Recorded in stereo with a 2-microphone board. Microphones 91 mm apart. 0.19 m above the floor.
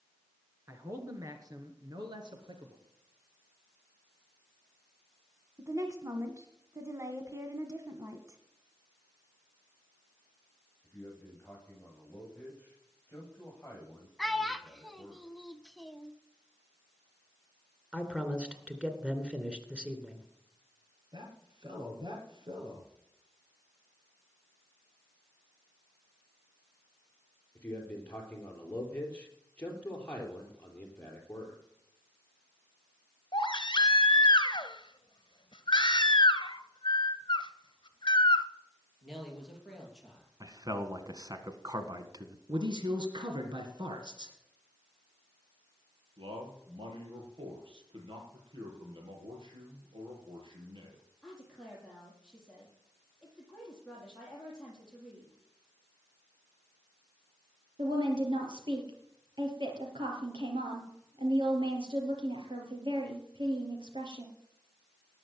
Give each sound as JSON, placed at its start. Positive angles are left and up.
{"t": 0.7, "sound": "a man speaking", "side_deg": -30, "distance_m": 2.5}
{"t": 5.6, "sound": "a woman speaking", "side_deg": -35, "distance_m": 1.4}
{"t": 10.8, "sound": "a man speaking", "side_deg": 20, "distance_m": 9.5}
{"t": 14.2, "sound": "a child speaking", "side_deg": 5, "distance_m": 0.7}
{"t": 17.9, "sound": "a man speaking", "side_deg": -10, "distance_m": 2.5}
{"t": 21.1, "sound": "a man speaking", "side_deg": -60, "distance_m": 4.5}
{"t": 27.6, "sound": "a man speaking", "side_deg": 20, "distance_m": 4.0}
{"t": 33.3, "sound": "a baby crying", "side_deg": 60, "distance_m": 1.1}
{"t": 39.0, "sound": "a man speaking", "side_deg": -5, "distance_m": 5.0}
{"t": 40.4, "sound": "a man speaking", "side_deg": -40, "distance_m": 1.7}
{"t": 42.5, "sound": "a man speaking", "side_deg": -60, "distance_m": 2.5}
{"t": 46.2, "sound": "a man speaking", "side_deg": -70, "distance_m": 5.5}
{"t": 51.2, "sound": "a woman speaking", "side_deg": 5, "distance_m": 8.0}
{"t": 57.8, "sound": "a woman speaking", "side_deg": -60, "distance_m": 4.0}